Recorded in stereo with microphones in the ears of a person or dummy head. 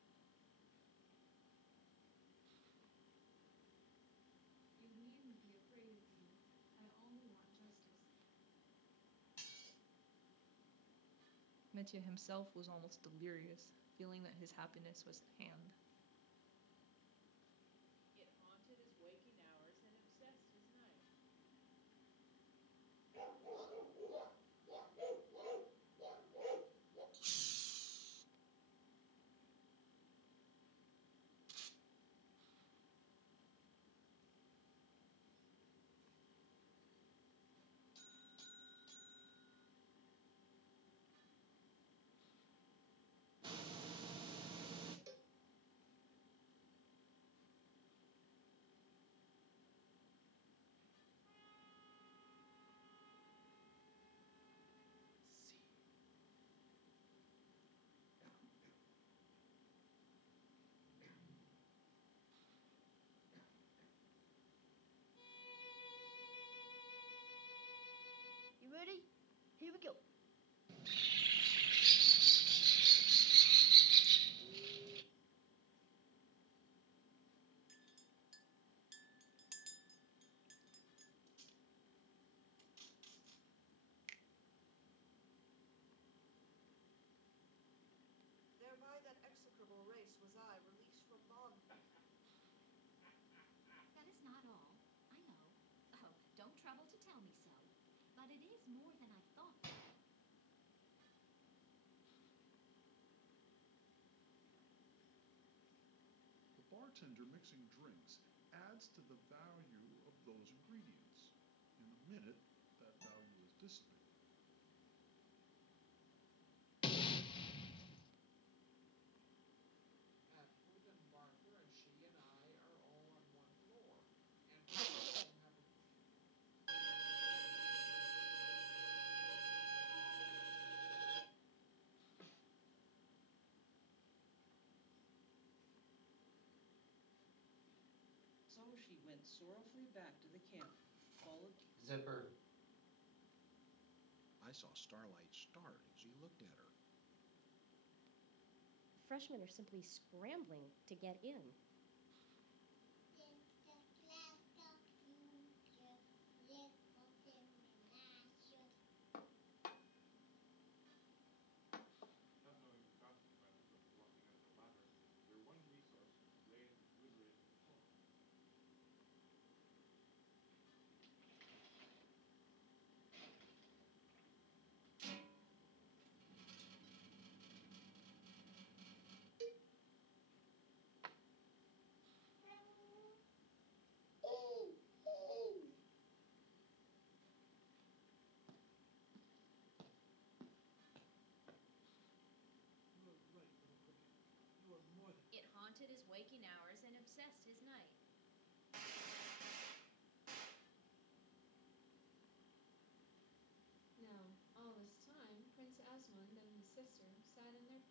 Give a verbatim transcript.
You needn't be afraid of you. I only want justice. Mitya himself was almost delirious, feeling that his happiness was at hand. It haunted his waking hours and obsessed his night. Ready? Here we go. Thereby that execrable race was I released from bondage. That is not all, I know. Oh, don't trouble to tell me so. But it is more than I thought. The bartender mixing drinks adds to the value of those ingredients. In a minute, that value is dissipated. Atwood and Barker and she and I are all on one floor, and we all have a So she went sorrowfully back to the camp, followed Zipper. I saw Starlight start as he looked at her. Freshmen are simply scrambling to get in. Not knowing the consequences of walking up the ladder, their one resource lay in obliterating the floor. It haunted his waking hours and obsessed his night. Now, all this time, Prince Asmund and his sister sat in their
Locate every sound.
4.8 s a woman speaking: 20° left (ahead or behind), 4 m
9.4 s dishes clattering: 10° left (ahead or behind), 6.5 m
11.7 s a woman speaking: 75° right (ahead or behind), 0.7 m
18.1 s a woman speaking: 35° right (ahead or behind), 2.0 m
23.1 s a dog barking: 20° left (ahead or behind), 6.5 m
27.1 s laughter: 80° right, 0.8 m
31.5 s tape being pulled: 80° right, 2 m
38.0 s a buzzer: 25° left (ahead or behind), 7 m
43.4 s a hiss: 20° right (ahead or behind), 1.3 m
45.1 s a cowbell: 20° right (ahead or behind), 1.3 m
51.2 s a trumpet: centre (ahead or behind), 5.5 m
55.2 s whispering: 50° right (ahead or behind), 0.8 m
58.2 s a cough: 20° left (ahead or behind), 5 m
65.2 s a violin: 25° left (ahead or behind), 0.6 m
68.6 s a child speaking: 10° right (ahead or behind), 0.5 m
70.7 s a bird: 25° right (ahead or behind), 0.7 m
77.7 s a clink: 5° right (ahead or behind), 1.1 m
81.3 s tape being pulled: 20° right (ahead or behind), 5.5 m
84.1 s a finger snap: 45° right (ahead or behind), 0.8 m
88.6 s a woman speaking: 85° right, 3.5 m
91.7 s laughter: 20° left (ahead or behind), 1.8 m
94.0 s a woman speaking: 70° right (ahead or behind), 1.5 m
99.6 s a gunshot: 10° left (ahead or behind), 7 m
106.6 s a man speaking: 50° right (ahead or behind), 1.1 m
113.0 s a guitar: 10° left (ahead or behind), 4.5 m
116.8 s an explosion: 25° left (ahead or behind), 0.5 m
120.3 s a woman speaking: 25° right (ahead or behind), 5 m
124.7 s a zipper: 75° right (ahead or behind), 0.7 m
126.7 s a violin: 20° right (ahead or behind), 2.5 m
132.2 s a snare drum: 10° left (ahead or behind), 1.3 m
138.5 s a woman speaking: centre (ahead or behind), 2.5 m
140.6 s a zipper: 50° right (ahead or behind), 4 m
144.4 s a man speaking: 5° right (ahead or behind), 0.8 m
149.0 s a woman speaking: 35° right (ahead or behind), 0.6 m
153.1 s singing: 25° left (ahead or behind), 5 m
159.1 s dishes clattering: 45° left (ahead or behind), 0.7 m
162.4 s a man speaking: 5° right (ahead or behind), 7 m
171.0 s crumpling: 5° left (ahead or behind), 8.5 m
175.0 s a rattle: 50° right (ahead or behind), 1.6 m
179.4 s a cowbell: 65° right (ahead or behind), 1.5 m
181.0 s a drawer: 20° right (ahead or behind), 0.5 m
182.4 s a cat meowing: 15° left (ahead or behind), 7 m
184.2 s a bird: 25° left (ahead or behind), 2.5 m
188.5 s footsteps: 70° right (ahead or behind), 3 m; by 191.6 s centre (ahead or behind), 4 m
192.9 s a man speaking: 35° right (ahead or behind), 3.5 m
195.3 s a woman speaking: 75° right (ahead or behind), 2.0 m
198.7 s a gunshot: 40° right (ahead or behind), 1.3 m
204.0 s a woman speaking: 30° left (ahead or behind), 1.6 m